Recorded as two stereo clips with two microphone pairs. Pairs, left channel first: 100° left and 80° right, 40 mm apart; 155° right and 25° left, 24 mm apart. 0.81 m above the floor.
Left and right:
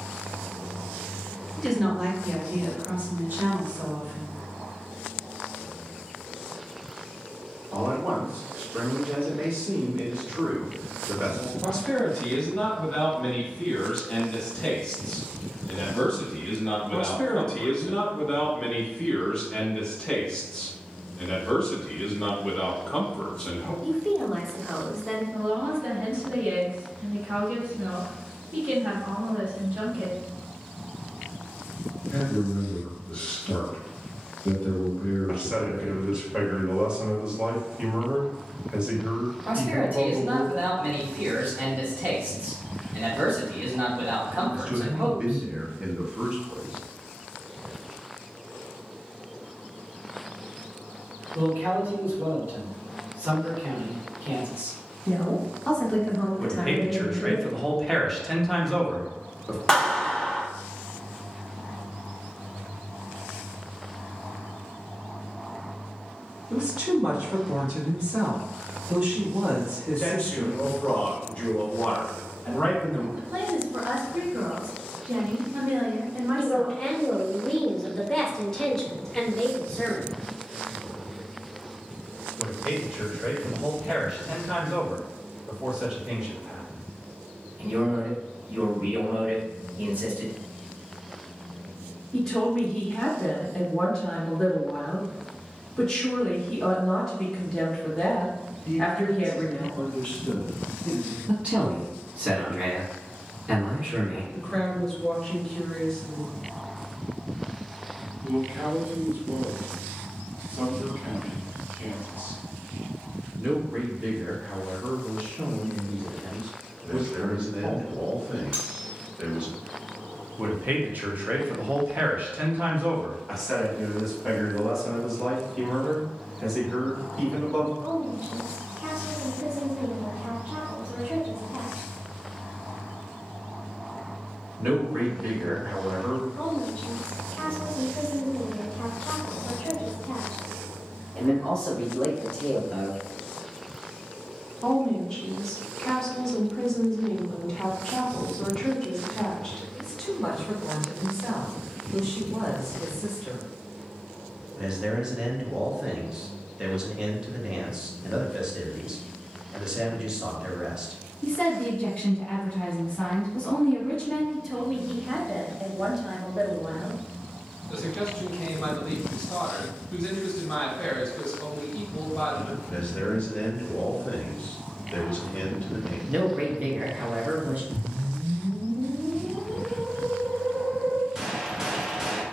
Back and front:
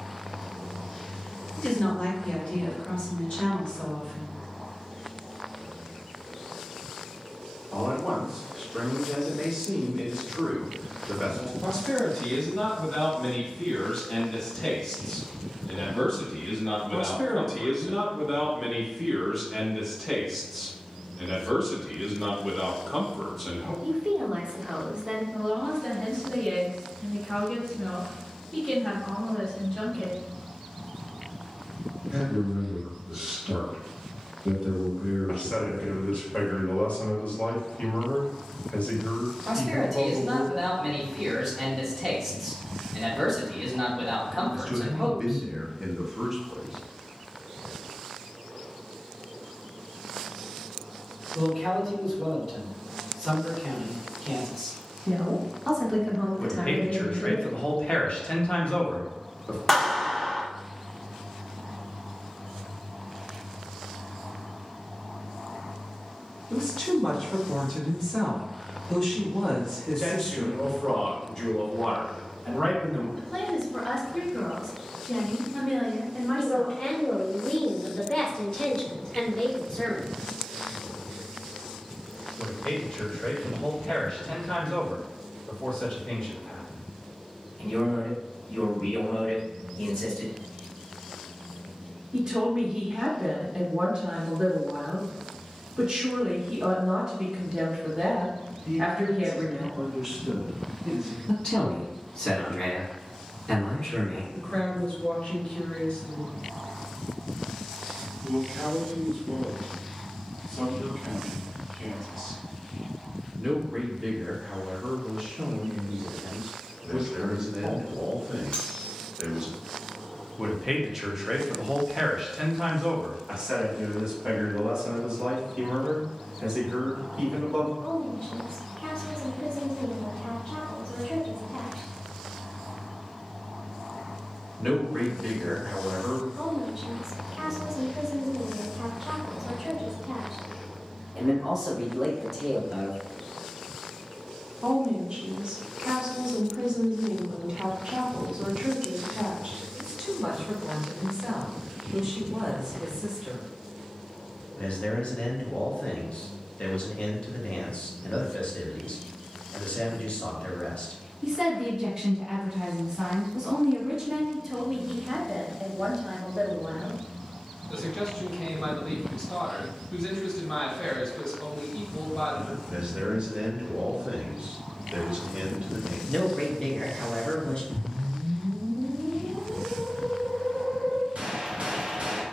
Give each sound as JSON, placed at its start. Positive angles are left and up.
{"t": 1.6, "sound": "a woman speaking", "azimuth_deg": -175, "distance_m": 0.8}
{"t": 7.7, "sound": "a man speaking", "azimuth_deg": -60, "distance_m": 1.5}
{"t": 11.6, "sound": "a man speaking", "azimuth_deg": 155, "distance_m": 1.1}
{"t": 16.9, "sound": "a man speaking", "azimuth_deg": 120, "distance_m": 0.8}
{"t": 23.8, "sound": "a woman speaking", "azimuth_deg": 15, "distance_m": 0.7}
{"t": 25.3, "sound": "a woman speaking", "azimuth_deg": -100, "distance_m": 1.4}
{"t": 32.1, "sound": "a man speaking", "azimuth_deg": 50, "distance_m": 1.0}
{"t": 35.3, "sound": "a man speaking", "azimuth_deg": -145, "distance_m": 0.8}
{"t": 39.5, "sound": "a man speaking", "azimuth_deg": -60, "distance_m": 1.0}
{"t": 44.5, "sound": "a man speaking", "azimuth_deg": -35, "distance_m": 0.6}
{"t": 51.3, "sound": "a man speaking", "azimuth_deg": -60, "distance_m": 1.7}
{"t": 55.1, "sound": "a woman speaking", "azimuth_deg": 115, "distance_m": 0.5}
{"t": 56.4, "sound": "a man speaking", "azimuth_deg": -175, "distance_m": 0.6}
{"t": 59.7, "sound": "a clap", "azimuth_deg": 145, "distance_m": 0.7}
{"t": 66.5, "sound": "a woman speaking", "azimuth_deg": -85, "distance_m": 1.0}
{"t": 70.0, "sound": "a man speaking", "azimuth_deg": 140, "distance_m": 1.0}
{"t": 73.2, "sound": "a woman speaking", "azimuth_deg": -80, "distance_m": 1.2}
{"t": 76.4, "sound": "a woman speaking", "azimuth_deg": 170, "distance_m": 0.8}
{"t": 82.4, "sound": "a man speaking", "azimuth_deg": -135, "distance_m": 1.2}
{"t": 87.6, "sound": "a man speaking", "azimuth_deg": -110, "distance_m": 1.4}
{"t": 92.1, "sound": "a woman speaking", "azimuth_deg": 30, "distance_m": 0.8}
{"t": 98.7, "sound": "a man speaking", "azimuth_deg": 95, "distance_m": 0.9}
{"t": 101.3, "sound": "a man speaking", "azimuth_deg": -130, "distance_m": 1.4}
{"t": 104.3, "sound": "a woman speaking", "azimuth_deg": 175, "distance_m": 0.8}
{"t": 108.2, "sound": "a man speaking", "azimuth_deg": -70, "distance_m": 1.8}
{"t": 113.4, "sound": "a man speaking", "azimuth_deg": -50, "distance_m": 1.4}
{"t": 116.8, "sound": "a man speaking", "azimuth_deg": -25, "distance_m": 0.9}
{"t": 118.5, "sound": "cutlery clinking", "azimuth_deg": -105, "distance_m": 1.0}
{"t": 120.4, "sound": "a man speaking", "azimuth_deg": -45, "distance_m": 0.6}
{"t": 123.3, "sound": "a man speaking", "azimuth_deg": 5, "distance_m": 1.1}
{"t": 127.8, "sound": "a woman speaking", "azimuth_deg": -115, "distance_m": 0.7}
{"t": 134.6, "sound": "a man speaking", "azimuth_deg": -95, "distance_m": 1.7}
{"t": 136.4, "sound": "a woman speaking", "azimuth_deg": 90, "distance_m": 0.8}
{"t": 141.2, "sound": "a man speaking", "azimuth_deg": 90, "distance_m": 0.9}
{"t": 144.6, "sound": "a woman speaking", "azimuth_deg": 30, "distance_m": 0.5}
{"t": 149.7, "sound": "a woman speaking", "azimuth_deg": 15, "distance_m": 1.0}
{"t": 154.6, "sound": "a man speaking", "azimuth_deg": -145, "distance_m": 0.6}
{"t": 161.2, "sound": "a woman speaking", "azimuth_deg": 75, "distance_m": 1.0}
{"t": 164.3, "sound": "a woman speaking", "azimuth_deg": -15, "distance_m": 0.6}
{"t": 167.7, "sound": "a man speaking", "azimuth_deg": 160, "distance_m": 1.0}
{"t": 172.7, "sound": "a man speaking", "azimuth_deg": 50, "distance_m": 0.6}
{"t": 176.1, "sound": "a man speaking", "azimuth_deg": -110, "distance_m": 0.7}
{"t": 177.7, "sound": "a whoosh", "azimuth_deg": -135, "distance_m": 0.9}
{"t": 181.2, "sound": "a gunshot", "azimuth_deg": -5, "distance_m": 0.7}